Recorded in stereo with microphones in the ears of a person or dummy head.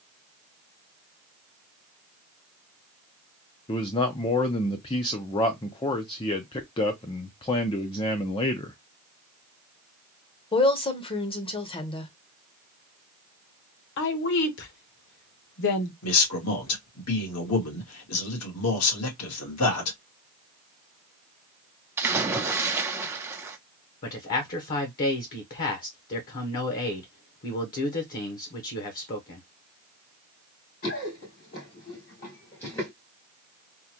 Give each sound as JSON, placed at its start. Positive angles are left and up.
{"t": 3.7, "sound": "a man speaking", "side_deg": 20, "distance_m": 0.5}
{"t": 10.5, "sound": "a woman speaking", "side_deg": 25, "distance_m": 0.7}
{"t": 14.0, "sound": "a woman speaking", "side_deg": 65, "distance_m": 1.0}
{"t": 16.0, "sound": "a man speaking", "side_deg": 85, "distance_m": 1.7}
{"t": 22.0, "sound": "a splash", "side_deg": -15, "distance_m": 0.6}
{"t": 24.0, "sound": "a man speaking", "side_deg": 45, "distance_m": 0.8}
{"t": 30.8, "sound": "running footsteps", "side_deg": 50, "distance_m": 2.5}